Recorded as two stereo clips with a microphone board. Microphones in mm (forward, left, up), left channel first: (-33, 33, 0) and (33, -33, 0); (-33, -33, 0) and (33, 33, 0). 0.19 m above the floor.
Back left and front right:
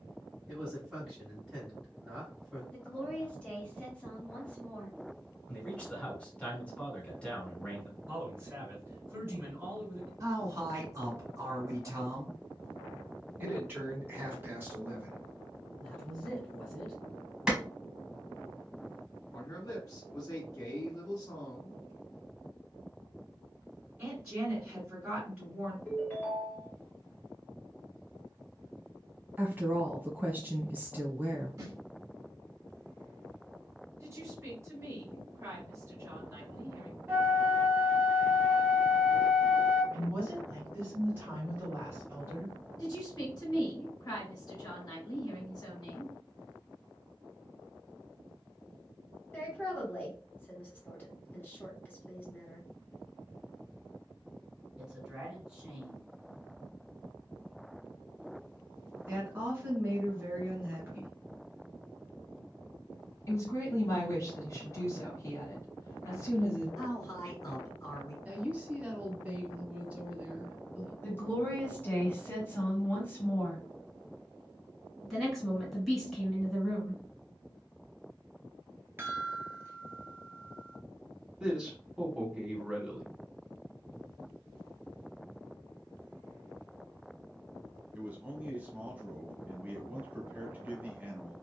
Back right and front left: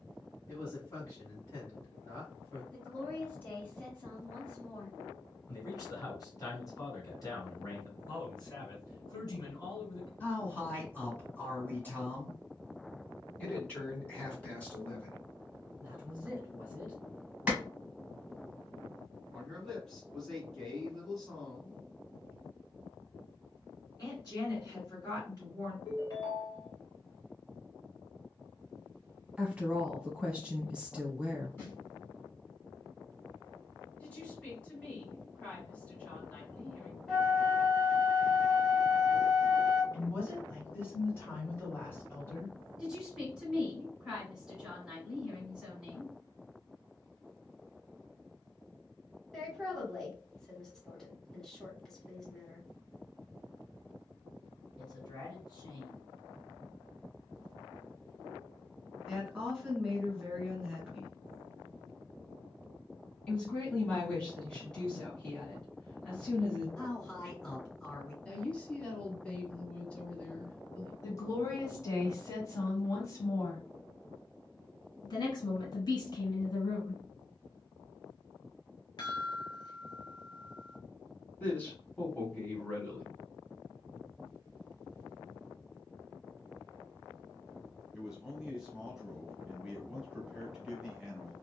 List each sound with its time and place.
0.5 s a man speaking: 120° right, 1.4 m
2.7 s a woman speaking: 170° right, 1.7 m
5.5 s a man speaking: 155° right, 1.4 m
8.1 s a man speaking: 105° right, 2.0 m
10.2 s a man speaking: 75° right, 2 m
13.4 s a man speaking: 85° right, 1.6 m
15.8 s a man speaking: 80° left, 1.1 m
17.5 s a clap: 20° left, 1.2 m
19.3 s a man speaking: 140° left, 1.8 m
24.0 s a woman speaking: 110° right, 2 m
25.9 s a ringtone: 165° right, 1.4 m
29.4 s a woman speaking: 10° right, 1.0 m
31.6 s a snare drum: 80° right, 1.5 m
34.0 s a woman speaking: 70° right, 1.6 m
37.1 s a flute: 45° right, 1.1 m
39.9 s a woman speaking: 95° right, 1.4 m
42.8 s a woman speaking: 125° left, 1.5 m
49.3 s a woman speaking: 145° left, 1.3 m
54.8 s a man speaking: 125° right, 1.5 m
59.1 s a woman speaking: 15° right, 1.5 m
63.3 s a woman speaking: 150° left, 1.3 m
66.8 s a man speaking: 145° left, 2 m
68.2 s a woman speaking: 90° right, 1.0 m
71.0 s a woman speaking: 170° right, 1.6 m
75.0 s a woman speaking: 135° right, 1.7 m
79.0 s a chime: 110° right, 0.9 m
81.4 s a man speaking: 120° right, 1.2 m
87.9 s a man speaking: 25° right, 1.0 m